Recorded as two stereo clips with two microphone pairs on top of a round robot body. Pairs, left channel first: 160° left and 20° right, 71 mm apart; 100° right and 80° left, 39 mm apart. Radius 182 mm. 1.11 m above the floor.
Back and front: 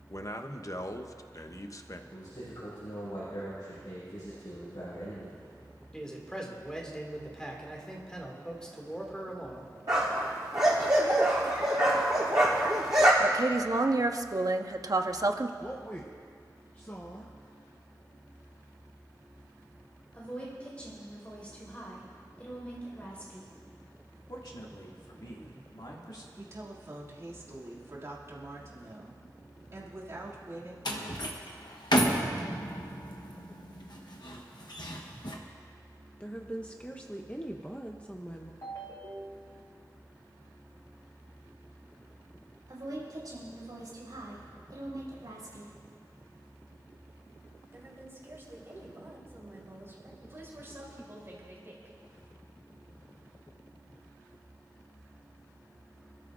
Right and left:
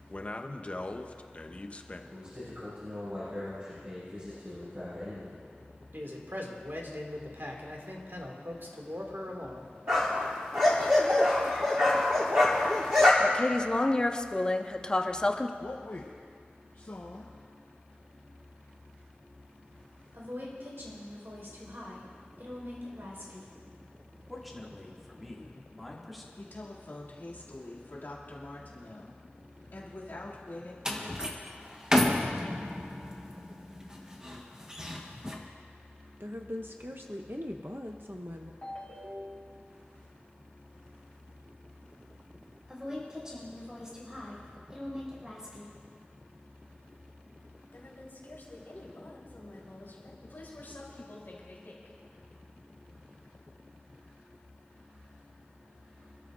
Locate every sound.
0.1 s a man speaking: 160° right, 1.0 m
2.1 s a man speaking: 125° left, 6 m
5.9 s a man speaking: 85° left, 2.5 m
9.9 s a dog barking: 25° left, 0.7 m
13.2 s a woman speaking: 35° right, 1.1 m
15.6 s a man speaking: 135° right, 0.9 m
20.1 s a woman speaking: 90° left, 5 m
24.3 s a man speaking: 165° left, 2.5 m
26.4 s a woman speaking: 65° right, 2.5 m
30.9 s a door slam: 150° left, 1.3 m
36.2 s a woman speaking: 90° left, 0.8 m
38.6 s a ringtone: 160° right, 1.1 m
42.7 s a woman speaking: 5° left, 5.5 m
47.7 s a woman speaking: 75° right, 4 m
50.2 s a woman speaking: 70° right, 3.5 m